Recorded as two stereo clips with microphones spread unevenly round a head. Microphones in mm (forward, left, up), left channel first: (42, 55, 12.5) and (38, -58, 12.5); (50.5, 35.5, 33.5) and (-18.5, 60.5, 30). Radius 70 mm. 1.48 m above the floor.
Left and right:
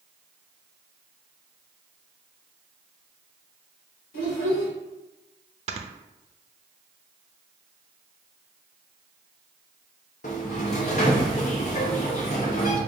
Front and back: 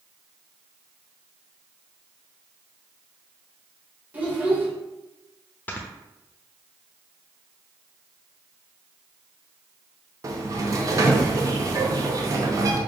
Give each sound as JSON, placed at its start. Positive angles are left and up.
{"t": 4.1, "sound": "a child speaking", "azimuth_deg": 95, "distance_m": 1.8}
{"t": 5.7, "sound": "snoring", "azimuth_deg": -90, "distance_m": 0.6}
{"t": 10.2, "sound": "a sliding door", "azimuth_deg": 120, "distance_m": 0.8}